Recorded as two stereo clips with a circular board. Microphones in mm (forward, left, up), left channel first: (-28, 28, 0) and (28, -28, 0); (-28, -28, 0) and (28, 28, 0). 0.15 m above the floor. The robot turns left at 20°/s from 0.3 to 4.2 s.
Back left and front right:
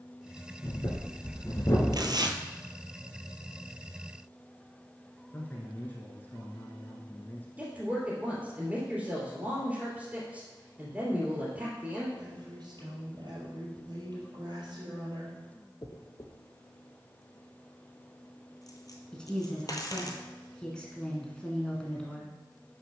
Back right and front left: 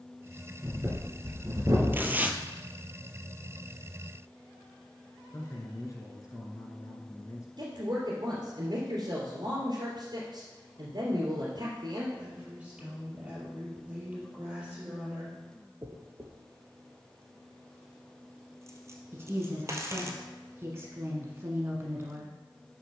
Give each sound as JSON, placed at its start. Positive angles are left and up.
{"t": 0.6, "sound": "breathing", "azimuth_deg": 105, "distance_m": 1.7}
{"t": 1.9, "sound": "tearing paper", "azimuth_deg": -15, "distance_m": 0.7}
{"t": 5.3, "sound": "a man speaking", "azimuth_deg": -170, "distance_m": 1.9}
{"t": 7.6, "sound": "a woman speaking", "azimuth_deg": 25, "distance_m": 3.0}
{"t": 12.2, "sound": "a woman speaking", "azimuth_deg": -30, "distance_m": 3.5}
{"t": 15.8, "sound": "a dropped coin", "azimuth_deg": 95, "distance_m": 1.1}
{"t": 19.1, "sound": "a woman speaking", "azimuth_deg": 65, "distance_m": 1.3}